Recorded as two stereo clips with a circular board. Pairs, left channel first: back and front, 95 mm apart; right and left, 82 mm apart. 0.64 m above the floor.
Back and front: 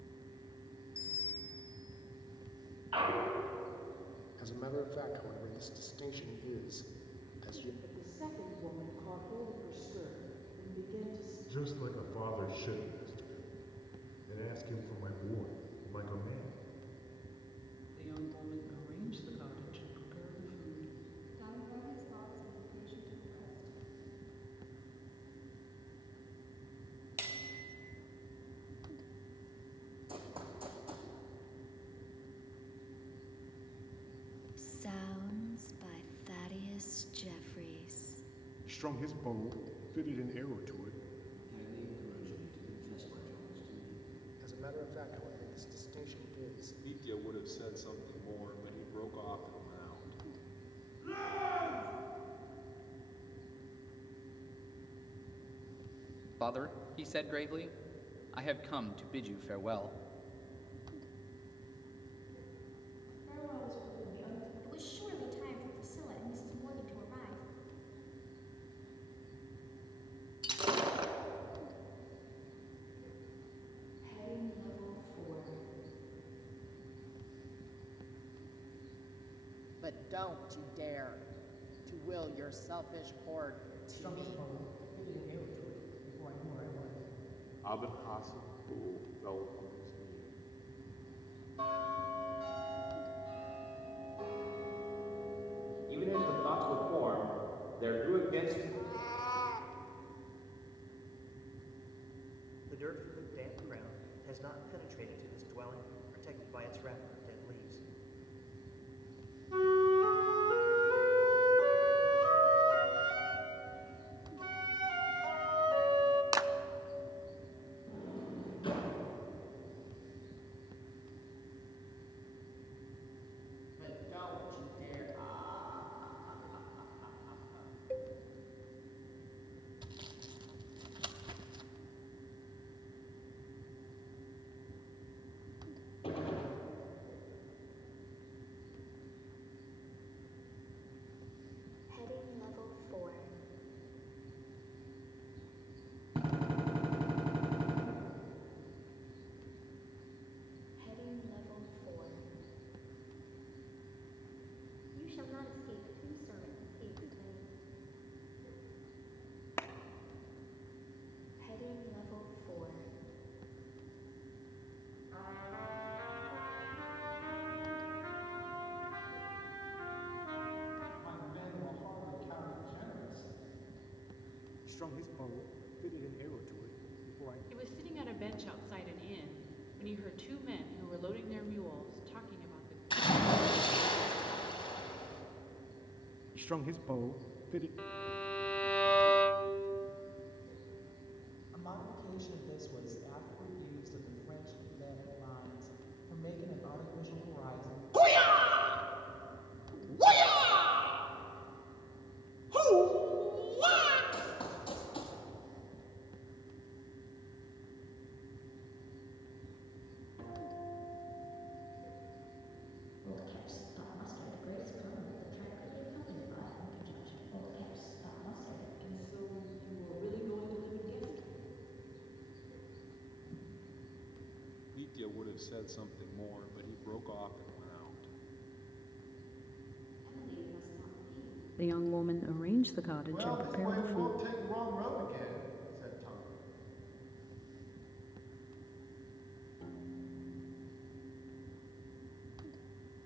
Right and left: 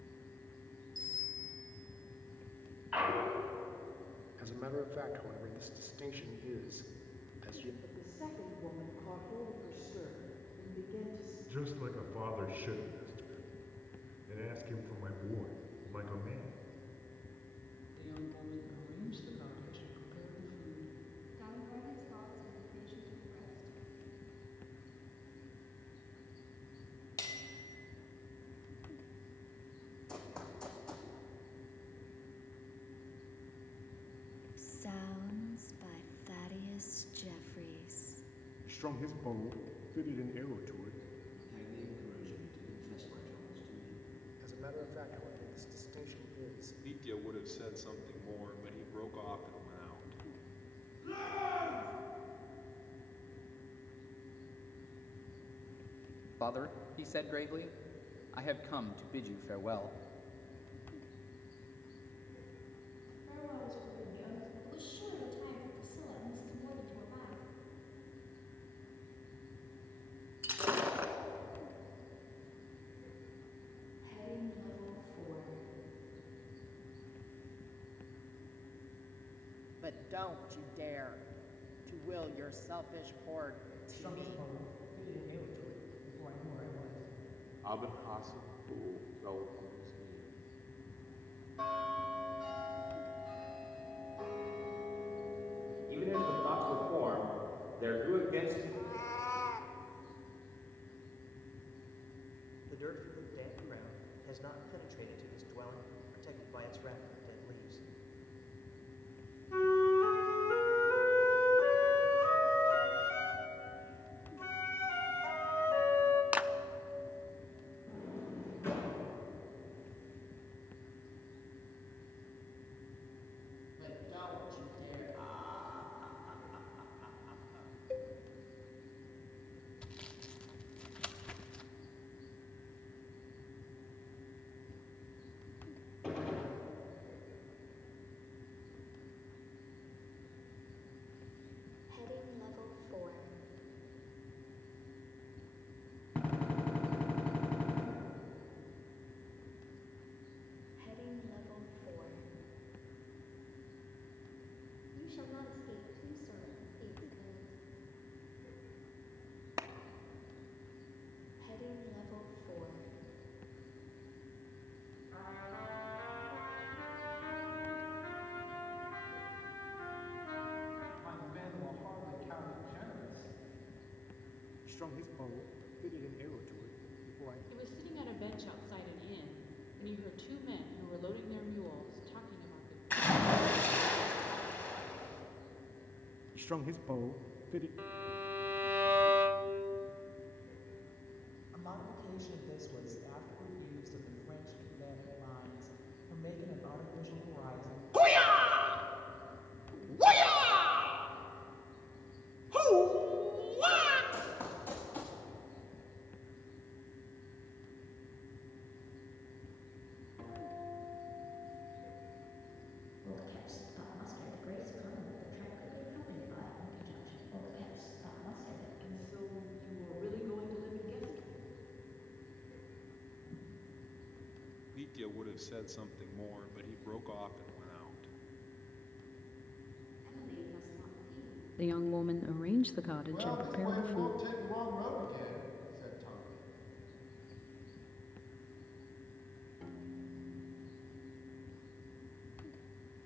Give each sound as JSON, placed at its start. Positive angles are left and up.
{"t": 0.9, "sound": "a bicycle bell", "azimuth_deg": -60, "distance_m": 6.0}
{"t": 2.9, "sound": "a clunk", "azimuth_deg": 15, "distance_m": 3.0}
{"t": 4.4, "sound": "a man speaking", "azimuth_deg": 155, "distance_m": 1.5}
{"t": 7.8, "sound": "a woman speaking", "azimuth_deg": -35, "distance_m": 2.0}
{"t": 11.5, "sound": "a man speaking", "azimuth_deg": 160, "distance_m": 2.5}
{"t": 18.0, "sound": "a woman speaking", "azimuth_deg": -80, "distance_m": 4.0}
{"t": 21.4, "sound": "a woman speaking", "azimuth_deg": 10, "distance_m": 5.5}
{"t": 27.2, "sound": "a bell", "azimuth_deg": -55, "distance_m": 1.4}
{"t": 30.1, "sound": "running footsteps", "azimuth_deg": -10, "distance_m": 3.0}
{"t": 34.6, "sound": "a woman speaking", "azimuth_deg": -115, "distance_m": 0.6}
{"t": 38.7, "sound": "a man speaking", "azimuth_deg": -95, "distance_m": 1.2}
{"t": 41.4, "sound": "a man speaking", "azimuth_deg": 5, "distance_m": 5.5}
{"t": 44.4, "sound": "a man speaking", "azimuth_deg": 40, "distance_m": 1.7}
{"t": 46.8, "sound": "a man speaking", "azimuth_deg": -170, "distance_m": 1.7}
{"t": 51.0, "sound": "a shout", "azimuth_deg": -110, "distance_m": 8.5}
{"t": 56.4, "sound": "a man speaking", "azimuth_deg": -85, "distance_m": 0.7}
{"t": 63.1, "sound": "a woman speaking", "azimuth_deg": -120, "distance_m": 6.5}
{"t": 64.6, "sound": "a woman speaking", "azimuth_deg": -90, "distance_m": 4.0}
{"t": 70.4, "sound": "breaking glass", "azimuth_deg": 30, "distance_m": 1.6}
{"t": 74.0, "sound": "a woman speaking", "azimuth_deg": -125, "distance_m": 7.5}
{"t": 79.8, "sound": "a woman speaking", "azimuth_deg": 40, "distance_m": 0.8}
{"t": 83.9, "sound": "a man speaking", "azimuth_deg": -130, "distance_m": 4.5}
{"t": 87.6, "sound": "a man speaking", "azimuth_deg": 130, "distance_m": 1.3}
{"t": 90.8, "sound": "a bell", "azimuth_deg": 5, "distance_m": 4.5}
{"t": 95.9, "sound": "a man speaking", "azimuth_deg": 35, "distance_m": 2.5}
{"t": 98.7, "sound": "a cat meowing", "azimuth_deg": -140, "distance_m": 1.1}
{"t": 102.7, "sound": "a man speaking", "azimuth_deg": -55, "distance_m": 1.9}
{"t": 109.5, "sound": "a flute", "azimuth_deg": -30, "distance_m": 1.8}
{"t": 116.3, "sound": "a clap", "azimuth_deg": 25, "distance_m": 0.5}
{"t": 117.9, "sound": "a sliding door", "azimuth_deg": -150, "distance_m": 6.0}
{"t": 123.8, "sound": "a woman speaking", "azimuth_deg": -115, "distance_m": 5.5}
{"t": 125.1, "sound": "laughter", "azimuth_deg": 5, "distance_m": 1.7}
{"t": 127.9, "sound": "a cowbell", "azimuth_deg": -145, "distance_m": 1.0}
{"t": 129.8, "sound": "sawing", "azimuth_deg": -15, "distance_m": 0.8}
{"t": 136.0, "sound": "a gunshot", "azimuth_deg": -170, "distance_m": 4.0}
{"t": 141.9, "sound": "a woman speaking", "azimuth_deg": 55, "distance_m": 2.0}
{"t": 146.2, "sound": "a gunshot", "azimuth_deg": -15, "distance_m": 2.5}
{"t": 150.8, "sound": "a woman speaking", "azimuth_deg": 20, "distance_m": 3.0}
{"t": 154.9, "sound": "a woman speaking", "azimuth_deg": -75, "distance_m": 1.9}
{"t": 159.6, "sound": "a clap", "azimuth_deg": 125, "distance_m": 0.7}
{"t": 161.4, "sound": "a woman speaking", "azimuth_deg": -120, "distance_m": 2.5}
{"t": 165.1, "sound": "a trumpet", "azimuth_deg": -45, "distance_m": 2.5}
{"t": 171.0, "sound": "a man speaking", "azimuth_deg": -160, "distance_m": 5.5}
{"t": 174.7, "sound": "a man speaking", "azimuth_deg": -140, "distance_m": 1.1}
{"t": 177.5, "sound": "a woman speaking", "azimuth_deg": -80, "distance_m": 2.0}
{"t": 182.9, "sound": "a splash", "azimuth_deg": -160, "distance_m": 2.5}
{"t": 186.3, "sound": "a man speaking", "azimuth_deg": 55, "distance_m": 0.7}
{"t": 187.8, "sound": "a violin", "azimuth_deg": 120, "distance_m": 0.6}
{"t": 191.5, "sound": "a woman speaking", "azimuth_deg": -135, "distance_m": 3.0}
{"t": 197.9, "sound": "a shout", "azimuth_deg": 15, "distance_m": 1.7}
{"t": 204.1, "sound": "running footsteps", "azimuth_deg": -155, "distance_m": 5.0}
{"t": 210.2, "sound": "a guitar", "azimuth_deg": -10, "distance_m": 4.5}
{"t": 213.0, "sound": "a woman speaking", "azimuth_deg": -135, "distance_m": 7.0}
{"t": 217.3, "sound": "a woman speaking", "azimuth_deg": -155, "distance_m": 4.0}
{"t": 218.8, "sound": "a woman speaking", "azimuth_deg": -165, "distance_m": 6.5}
{"t": 223.3, "sound": "a thud", "azimuth_deg": -125, "distance_m": 4.5}
{"t": 224.8, "sound": "a man speaking", "azimuth_deg": 180, "distance_m": 0.8}
{"t": 230.0, "sound": "a woman speaking", "azimuth_deg": 20, "distance_m": 6.0}
{"t": 231.6, "sound": "a woman speaking", "azimuth_deg": -145, "distance_m": 0.6}
{"t": 233.1, "sound": "a man speaking", "azimuth_deg": -60, "distance_m": 4.0}
{"t": 239.6, "sound": "a piano", "azimuth_deg": -175, "distance_m": 1.9}